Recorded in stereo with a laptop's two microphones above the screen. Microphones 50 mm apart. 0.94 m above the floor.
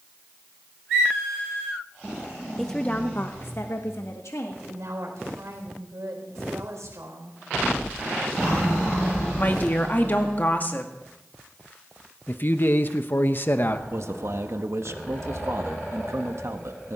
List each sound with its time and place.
2.6 s a woman speaking: 5° left (ahead or behind), 0.7 m; by 4.6 s 70° left (ahead or behind), 1.9 m
4.7 s a woman speaking: 80° right, 4 m
9.4 s a woman speaking: 40° left (ahead or behind), 2.0 m
12.3 s a man speaking: 40° left (ahead or behind), 0.8 m
13.9 s a man speaking: 65° right (ahead or behind), 1.1 m